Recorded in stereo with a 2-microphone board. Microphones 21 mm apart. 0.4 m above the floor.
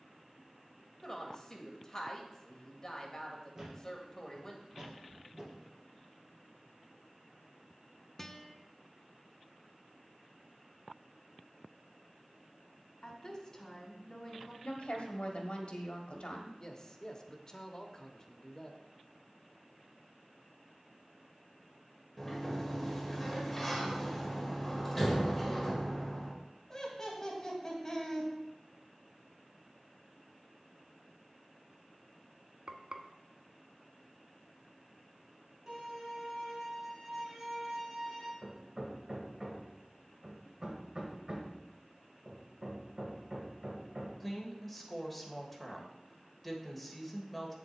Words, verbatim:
Put on a suit of tights and dive out of the conservatory window. At this time, knowing You don't care for more than one, do you, Uncle John? Yes, yes, but child, all congressmen do that. Clean and score small term. Dipped in seasoned melted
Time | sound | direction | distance
1.0 | a woman speaking | 25° left (ahead or behind) | 1.7 m
3.5 | a thud | 30° right (ahead or behind) | 4.5 m
8.2 | a guitar | 15° left (ahead or behind) | 0.5 m
13.0 | a woman speaking | 30° left (ahead or behind) | 1.5 m
14.6 | a woman speaking | 60° left (ahead or behind) | 1.7 m
16.6 | a man speaking | 30° left (ahead or behind) | 1.0 m
22.2 | a sliding door | 5° left (ahead or behind) | 1.8 m
26.7 | laughter | 20° left (ahead or behind) | 1.9 m
32.7 | frying | 70° right (ahead or behind) | 0.8 m
35.7 | a violin | 25° right (ahead or behind) | 3.5 m
38.4 | hammering | 35° right (ahead or behind) | 1.5 m
44.2 | a woman speaking | centre (ahead or behind) | 1.8 m